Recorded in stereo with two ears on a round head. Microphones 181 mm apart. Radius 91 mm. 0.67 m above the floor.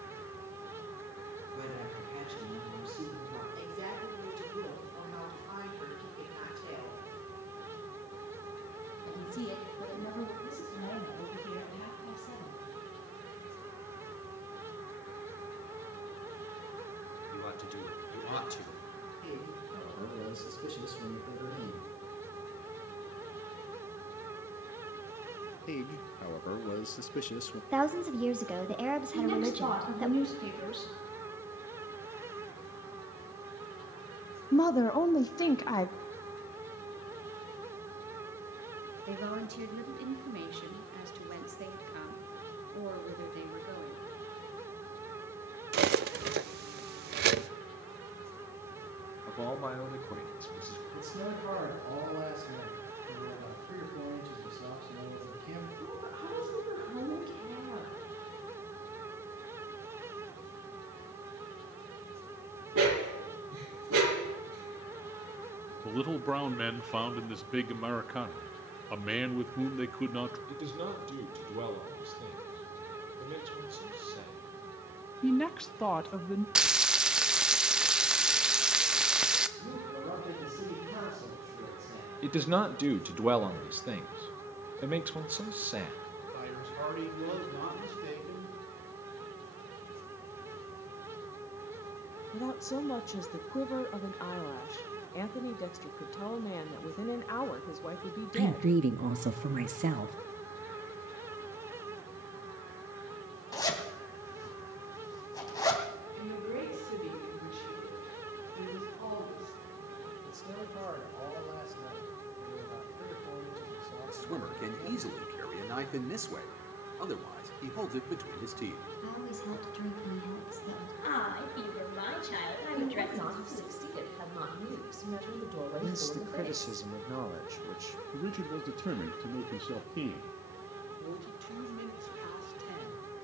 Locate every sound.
1.6 s a man speaking: 30° right (ahead or behind), 6.5 m
3.5 s a woman speaking: 25° right (ahead or behind), 10 m
9.0 s a woman speaking: 25° left (ahead or behind), 6.5 m
10.4 s a woman speaking: 35° left (ahead or behind), 4.5 m
17.3 s a man speaking: 60° left (ahead or behind), 2.5 m
19.2 s a man speaking: 30° right (ahead or behind), 6.5 m
25.7 s a man speaking: 40° left (ahead or behind), 0.8 m
27.7 s a woman speaking: 5° right (ahead or behind), 1.3 m
29.1 s a woman speaking: 25° right (ahead or behind), 6.5 m
34.5 s a woman speaking: 20° left (ahead or behind), 0.8 m
39.1 s a woman speaking: 55° right (ahead or behind), 1.4 m
45.7 s cutlery clinking: 50° right (ahead or behind), 0.5 m
49.3 s a man speaking: 5° left (ahead or behind), 1.5 m
50.9 s a man speaking: 80° right, 6 m
55.8 s a woman speaking: 25° right (ahead or behind), 6.5 m
62.8 s a dog barking: 75° right (ahead or behind), 8 m
65.8 s a man speaking: 5° right (ahead or behind), 0.8 m
70.5 s a man speaking: 30° right (ahead or behind), 1.7 m
75.2 s a woman speaking: 5° left (ahead or behind), 0.5 m
76.5 s frying: 5° right (ahead or behind), 0.6 m
79.6 s a man speaking: 35° right (ahead or behind), 7 m
82.2 s a man speaking: 10° right (ahead or behind), 0.8 m
86.3 s a man speaking: 55° right (ahead or behind), 4 m
92.3 s a woman speaking: 15° left (ahead or behind), 1.0 m
98.3 s a woman speaking: 40° right (ahead or behind), 0.7 m
103.5 s a zipper: 20° left (ahead or behind), 3 m
106.2 s a woman speaking: 80° right, 10 m
110.2 s a man speaking: 20° right (ahead or behind), 4 m
114.1 s a man speaking: 15° right (ahead or behind), 1.2 m
119.0 s a woman speaking: 80° left, 4 m
121.0 s a woman speaking: 45° left (ahead or behind), 5.5 m
122.7 s a woman speaking: 20° right (ahead or behind), 3.5 m
125.8 s a man speaking: 15° right (ahead or behind), 0.8 m
128.1 s a man speaking: 20° right (ahead or behind), 0.9 m
131.0 s a woman speaking: 60° right (ahead or behind), 2 m